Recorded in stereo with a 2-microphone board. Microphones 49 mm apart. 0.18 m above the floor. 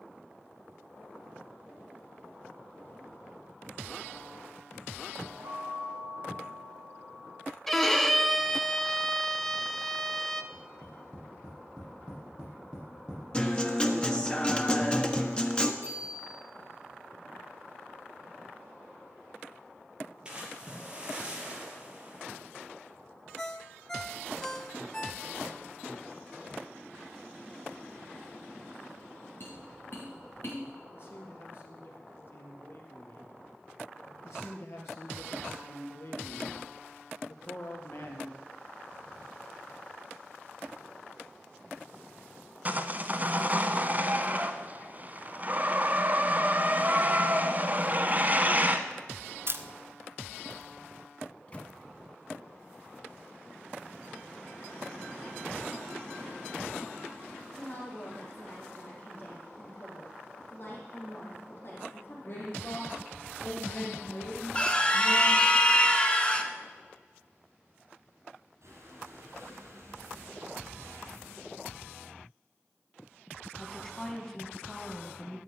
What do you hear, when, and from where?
5.2 s a chime: 70° right (ahead or behind), 5.5 m
7.7 s a violin: 5° left (ahead or behind), 1.0 m
10.5 s tapping: 20° right (ahead or behind), 7 m
13.3 s a guitar: 20° left (ahead or behind), 1.4 m
15.8 s a bicycle bell: 65° right (ahead or behind), 8 m
20.2 s a splash: 20° right (ahead or behind), 4 m
23.4 s a ringtone: 15° left (ahead or behind), 0.8 m
29.4 s tapping: 50° left (ahead or behind), 4.5 m
30.9 s a man speaking: 50° left (ahead or behind), 4 m
34.2 s a man speaking: 70° left (ahead or behind), 4 m
42.6 s sawing: 35° right (ahead or behind), 1.2 m
49.5 s a camera shutter: 55° right (ahead or behind), 0.9 m
51.3 s a microwave: 25° left (ahead or behind), 1.5 m
57.6 s a woman speaking: 45° left (ahead or behind), 6.5 m
62.2 s a woman speaking: 45° left (ahead or behind), 4.5 m
64.5 s a scream: 20° left (ahead or behind), 1.6 m
68.6 s breathing: 65° right (ahead or behind), 6.5 m
73.6 s a woman speaking: 10° left (ahead or behind), 1.4 m